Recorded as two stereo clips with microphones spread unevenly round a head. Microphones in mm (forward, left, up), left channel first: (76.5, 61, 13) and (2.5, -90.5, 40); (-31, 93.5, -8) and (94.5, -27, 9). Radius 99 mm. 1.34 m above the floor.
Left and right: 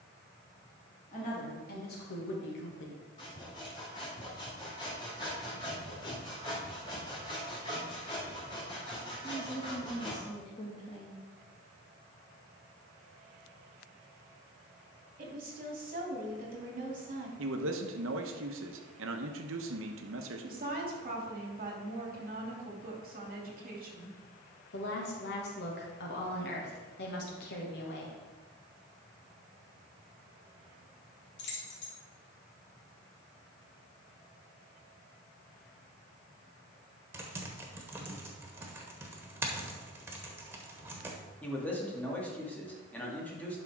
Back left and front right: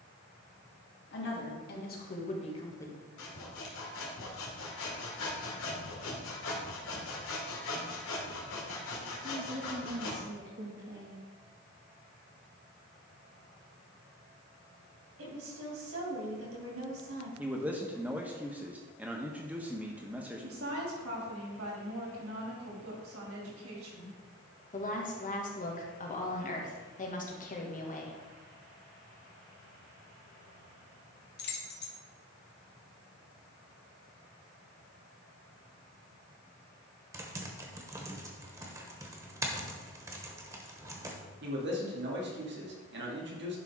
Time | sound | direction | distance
1.1 | a woman speaking | 115° left | 3 m
3.2 | sawing | 135° left | 2.5 m
9.2 | a woman speaking | straight ahead | 2.0 m
15.2 | a woman speaking | 75° right | 3 m
17.4 | a man speaking | 125° right | 0.9 m
20.4 | a woman speaking | 75° right | 2.5 m
24.7 | a woman speaking | 90° left | 2.0 m
31.4 | keys jangling | 105° left | 1.4 m
37.1 | typing on a keyboard | 80° right | 1.1 m
41.4 | a man speaking | 20° right | 2.5 m